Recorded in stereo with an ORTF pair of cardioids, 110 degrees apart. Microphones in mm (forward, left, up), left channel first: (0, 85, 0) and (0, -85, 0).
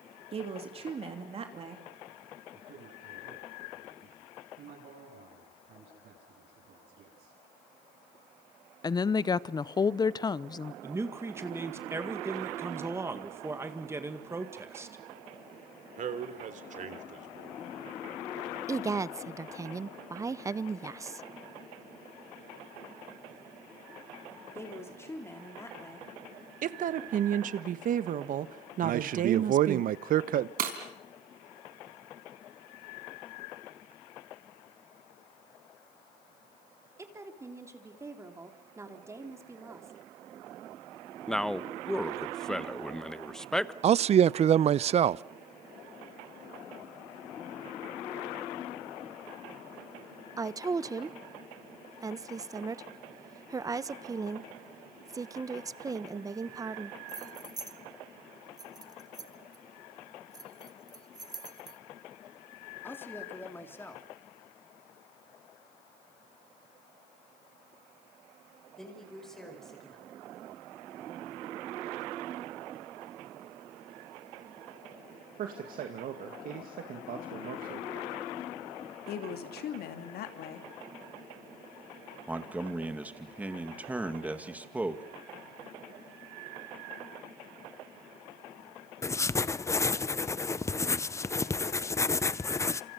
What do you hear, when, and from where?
0.3 s a woman speaking: 35° right, 3 m
2.5 s a man speaking: 70° right, 9.5 m
8.8 s a woman speaking: 25° left, 0.7 m
10.8 s a man speaking: 15° right, 2.0 m
16.0 s a man speaking: 50° right, 3.5 m
18.7 s a woman speaking: 20° right, 0.6 m
24.6 s a woman speaking: 15° left, 3.5 m
26.6 s a woman speaking: 55° right, 1.4 m
28.8 s a man speaking: 55° right, 0.9 m
30.6 s breaking glass: 65° right, 4.5 m
37.0 s a woman speaking: 15° right, 3.5 m
41.3 s a man speaking: 5° left, 1.1 m
43.8 s a man speaking: 40° right, 0.5 m
50.4 s a woman speaking: 20° right, 1.1 m
57.1 s keys jangling: 25° right, 1.8 m
62.8 s a man speaking: 10° left, 3.5 m
68.8 s a woman speaking: 5° left, 5 m
75.4 s a man speaking: 60° right, 2 m
79.1 s a woman speaking: 70° left, 3 m
82.3 s a man speaking: 10° right, 2.5 m
89.0 s writing: 15° left, 0.6 m